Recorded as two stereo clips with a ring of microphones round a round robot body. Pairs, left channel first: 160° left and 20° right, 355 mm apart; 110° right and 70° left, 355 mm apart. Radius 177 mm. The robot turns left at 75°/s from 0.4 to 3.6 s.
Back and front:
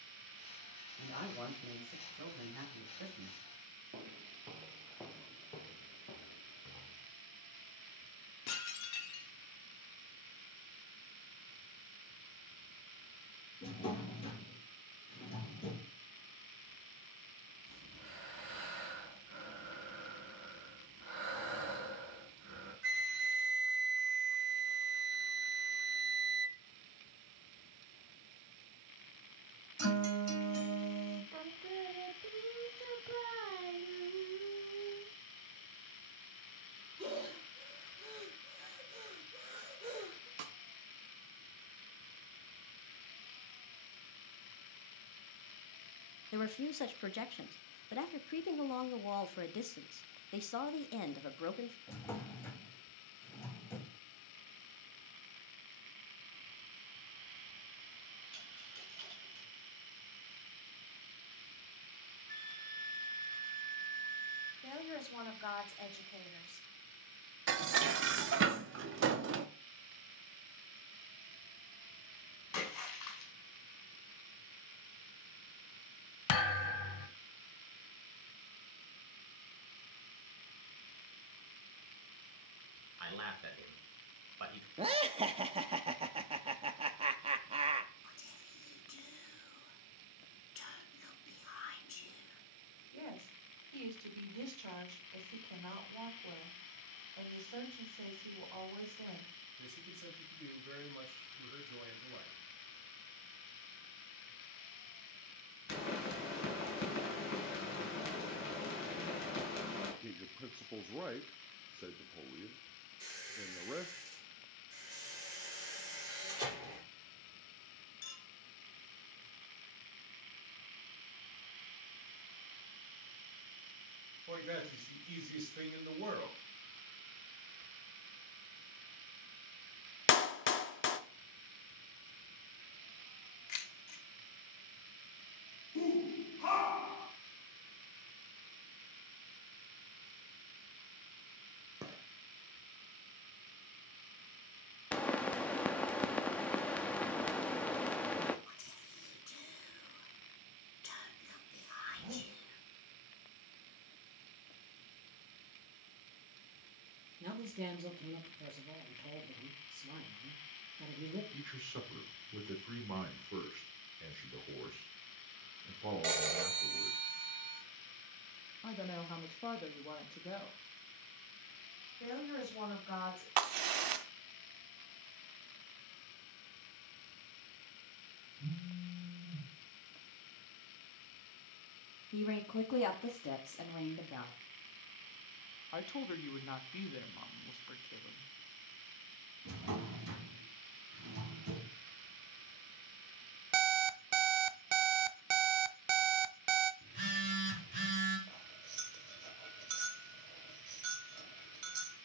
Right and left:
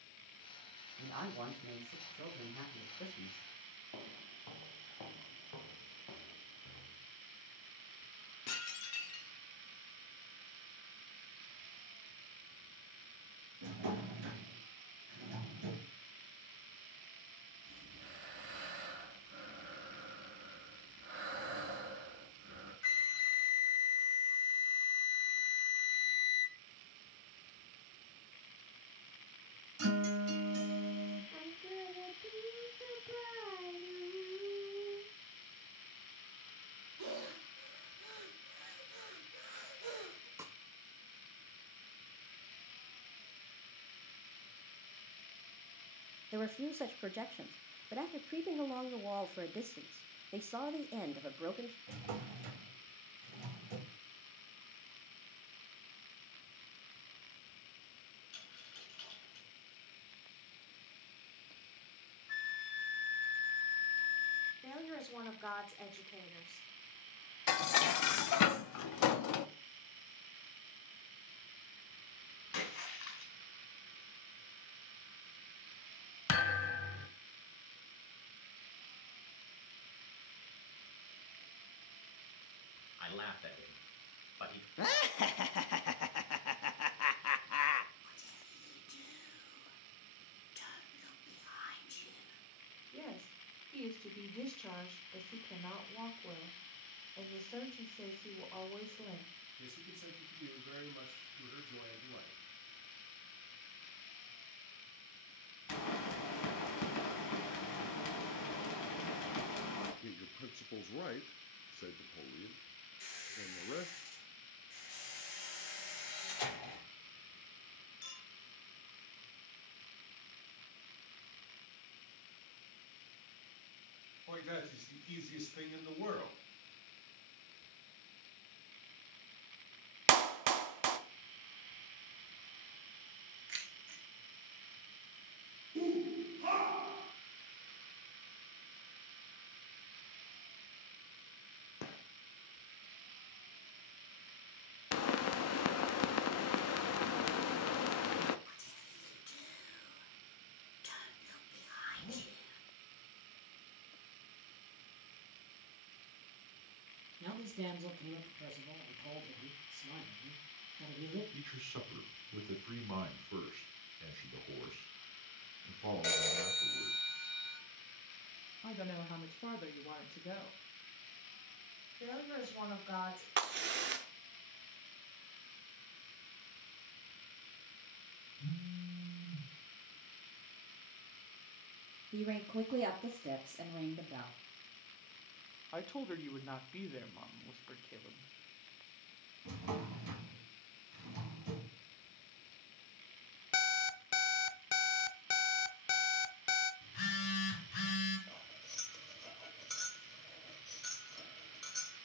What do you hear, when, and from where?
1.0 s a man speaking: 110° left, 3.5 m; by 3.4 s 70° right, 3.5 m
3.9 s footsteps: 80° right, 2.5 m; by 7.1 s 165° right, 3 m
8.5 s dishes clattering: 160° right, 1.2 m
13.6 s a drawer: 85° left, 2.5 m
17.6 s breathing: 10° left, 3.5 m
22.8 s a flute: 75° right, 0.5 m
29.8 s a guitar: 25° left, 4 m
31.3 s singing: 15° right, 0.6 m
37.0 s breathing: 50° left, 2 m
40.4 s a snare drum: 15° right, 0.7 m
46.3 s a woman speaking: 150° left, 0.7 m
51.9 s a drawer: 75° left, 0.9 m
58.3 s a dropped coin: 65° right, 3.5 m
62.3 s a flute: 90° right, 0.8 m
64.6 s a woman speaking: 160° left, 1.4 m
67.5 s dishes clattering: 75° right, 0.5 m
72.5 s a splash: 165° right, 3 m
76.3 s a thud: 165° right, 1.3 m
83.0 s a man speaking: 65° right, 3 m
84.8 s laughter: 90° right, 0.7 m
88.0 s whispering: 165° right, 1.8 m
92.9 s a woman speaking: 25° right, 2.5 m
99.6 s a man speaking: 30° left, 4 m
105.7 s a pop: 150° right, 4 m
110.0 s a man speaking: 105° right, 0.5 m
113.0 s a squeak: 100° right, 4.5 m
118.0 s a clink: 155° right, 2.5 m
124.3 s a man speaking: 85° right, 3.5 m
130.1 s a clap: 100° left, 0.8 m
133.5 s keys jangling: 125° left, 1.2 m
135.8 s a shout: 130° left, 1.4 m
141.8 s a gunshot: 105° right, 0.9 m
144.9 s a pop: 120° right, 0.6 m
148.5 s whispering: 160° right, 2.5 m
151.9 s a zipper: 45° right, 1.4 m
157.2 s a man speaking: 30° left, 1.4 m
161.3 s a man speaking: 30° left, 2 m
166.0 s a phone ringing: 50° right, 2.5 m
168.6 s a woman speaking: 140° right, 1.1 m
172.0 s a woman speaking: 140° right, 3 m
173.4 s a crack: 10° left, 0.9 m
178.4 s a phone buzzing: 135° right, 4 m
182.1 s a woman speaking: 125° left, 1.0 m
185.7 s a woman speaking: 160° left, 0.9 m
189.4 s a drawer: 30° left, 1.5 m
193.5 s an alarm clock: 60° right, 0.6 m
196.8 s a phone buzzing: 85° right, 5 m
198.3 s cutlery clinking: 25° right, 1.8 m